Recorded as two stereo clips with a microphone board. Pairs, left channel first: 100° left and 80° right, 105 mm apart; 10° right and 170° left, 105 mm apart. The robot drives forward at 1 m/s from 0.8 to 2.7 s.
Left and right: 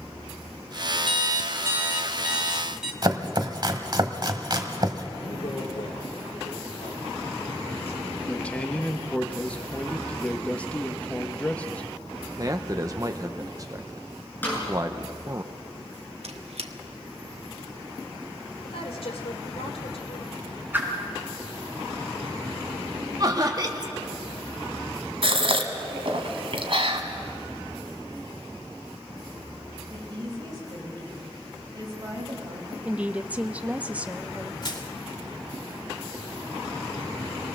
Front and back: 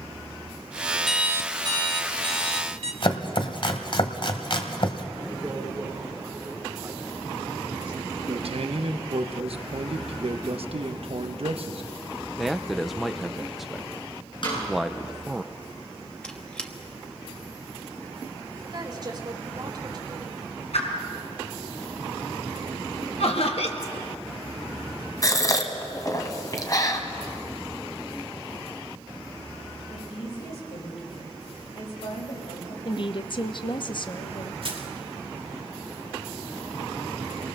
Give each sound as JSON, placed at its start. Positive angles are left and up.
{"t": 1.1, "sound": "an alarm clock", "azimuth_deg": -100, "distance_m": 0.7}
{"t": 3.0, "sound": "chopping", "azimuth_deg": -40, "distance_m": 1.5}
{"t": 5.2, "sound": "a man speaking", "azimuth_deg": 95, "distance_m": 4.0}
{"t": 8.3, "sound": "a man speaking", "azimuth_deg": 175, "distance_m": 1.2}
{"t": 12.4, "sound": "a man speaking", "azimuth_deg": -100, "distance_m": 0.7}
{"t": 14.4, "sound": "a snare drum", "azimuth_deg": 25, "distance_m": 9.0}
{"t": 16.2, "sound": "a squeak", "azimuth_deg": -90, "distance_m": 1.2}
{"t": 18.6, "sound": "a woman speaking", "azimuth_deg": 120, "distance_m": 3.5}
{"t": 20.7, "sound": "a whoosh", "azimuth_deg": -5, "distance_m": 4.0}
{"t": 23.2, "sound": "laughter", "azimuth_deg": -25, "distance_m": 1.8}
{"t": 25.2, "sound": "a gasp", "azimuth_deg": -60, "distance_m": 1.7}
{"t": 29.9, "sound": "a woman speaking", "azimuth_deg": -30, "distance_m": 6.0}
{"t": 32.9, "sound": "a woman speaking", "azimuth_deg": -5, "distance_m": 0.8}
{"t": 34.6, "sound": "crushing", "azimuth_deg": 140, "distance_m": 2.0}